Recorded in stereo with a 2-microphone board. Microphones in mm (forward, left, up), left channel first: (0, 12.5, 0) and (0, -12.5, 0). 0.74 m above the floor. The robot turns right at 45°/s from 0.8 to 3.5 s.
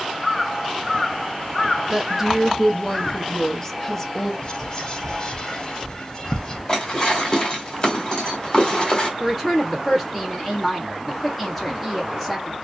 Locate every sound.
1.9 s a woman speaking: 40° right, 0.7 m; by 4.3 s 30° left, 0.7 m
4.4 s whispering: 25° left (ahead or behind), 0.6 m
6.7 s dishes clattering: 35° left (ahead or behind), 1.4 m
9.2 s a woman speaking: 5° left (ahead or behind), 1.2 m